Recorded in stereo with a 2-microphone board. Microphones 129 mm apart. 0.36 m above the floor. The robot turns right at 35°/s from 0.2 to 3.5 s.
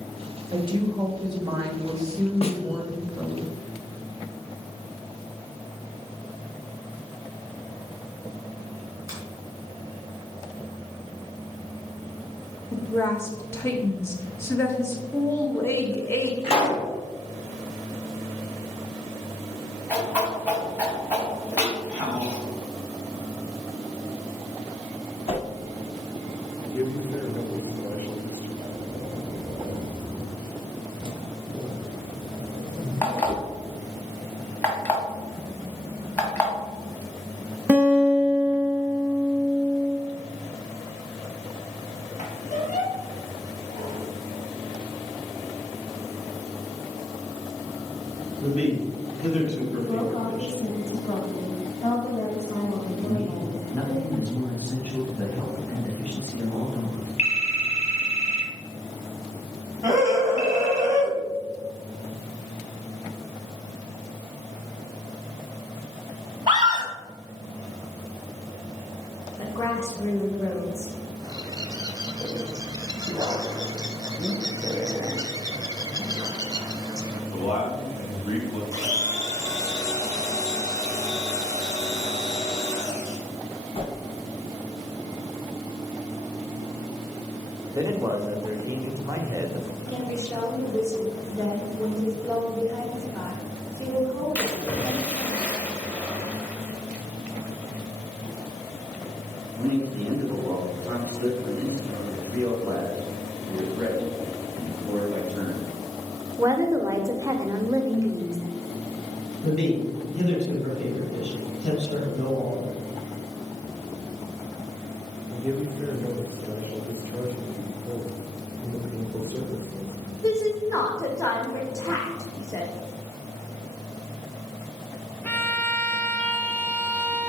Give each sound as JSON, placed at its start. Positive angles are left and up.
{"t": 0.5, "sound": "a woman speaking", "azimuth_deg": -90, "distance_m": 1.4}
{"t": 2.4, "sound": "a snare drum", "side_deg": 50, "distance_m": 0.6}
{"t": 9.1, "sound": "a finger snap", "side_deg": -25, "distance_m": 3.5}
{"t": 12.7, "sound": "a woman speaking", "side_deg": 20, "distance_m": 1.0}
{"t": 16.4, "sound": "a pop", "side_deg": 45, "distance_m": 2.0}
{"t": 19.9, "sound": "a whoosh", "side_deg": -15, "distance_m": 3.0}
{"t": 25.3, "sound": "a whoosh", "side_deg": 50, "distance_m": 1.3}
{"t": 26.6, "sound": "a man speaking", "side_deg": 15, "distance_m": 1.0}
{"t": 28.6, "sound": "a zipper", "side_deg": -40, "distance_m": 1.4}
{"t": 33.0, "sound": "an alarm clock", "side_deg": 15, "distance_m": 1.7}
{"t": 37.7, "sound": "a guitar", "side_deg": -10, "distance_m": 1.4}
{"t": 42.2, "sound": "a squeak", "side_deg": 75, "distance_m": 1.4}
{"t": 48.4, "sound": "a man speaking", "side_deg": 60, "distance_m": 2.5}
{"t": 49.8, "sound": "a woman speaking", "side_deg": 55, "distance_m": 2.0}
{"t": 53.0, "sound": "a man speaking", "side_deg": 15, "distance_m": 2.5}
{"t": 57.2, "sound": "a phone ringing", "side_deg": 60, "distance_m": 1.0}
{"t": 59.8, "sound": "a scream", "side_deg": -25, "distance_m": 2.0}
{"t": 66.5, "sound": "a scream", "side_deg": -35, "distance_m": 1.7}
{"t": 69.4, "sound": "a woman speaking", "side_deg": 20, "distance_m": 1.5}
{"t": 71.2, "sound": "a bird", "side_deg": -30, "distance_m": 0.8}
{"t": 77.3, "sound": "a man speaking", "side_deg": 60, "distance_m": 1.8}
{"t": 78.7, "sound": "a blender", "side_deg": 25, "distance_m": 2.5}
{"t": 83.7, "sound": "a whoosh", "side_deg": 40, "distance_m": 1.9}
{"t": 87.7, "sound": "a man speaking", "side_deg": -20, "distance_m": 0.9}
{"t": 89.8, "sound": "a woman speaking", "side_deg": 20, "distance_m": 1.4}
{"t": 94.3, "sound": "a splash", "side_deg": 10, "distance_m": 1.4}
{"t": 99.6, "sound": "a man speaking", "side_deg": -10, "distance_m": 2.5}
{"t": 106.4, "sound": "a woman speaking", "side_deg": -25, "distance_m": 0.8}
{"t": 109.4, "sound": "a man speaking", "side_deg": 60, "distance_m": 3.0}
{"t": 115.3, "sound": "a man speaking", "side_deg": -15, "distance_m": 0.9}
{"t": 120.2, "sound": "a woman speaking", "side_deg": 25, "distance_m": 0.9}
{"t": 125.2, "sound": "a violin", "side_deg": 15, "distance_m": 0.6}